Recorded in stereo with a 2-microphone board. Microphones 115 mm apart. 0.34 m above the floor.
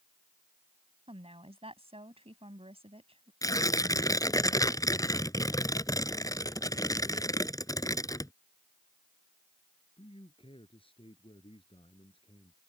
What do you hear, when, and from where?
1.1 s a woman speaking: 60° right (ahead or behind)
3.4 s tearing paper: 30° left (ahead or behind)
10.0 s a man speaking: 55° left (ahead or behind)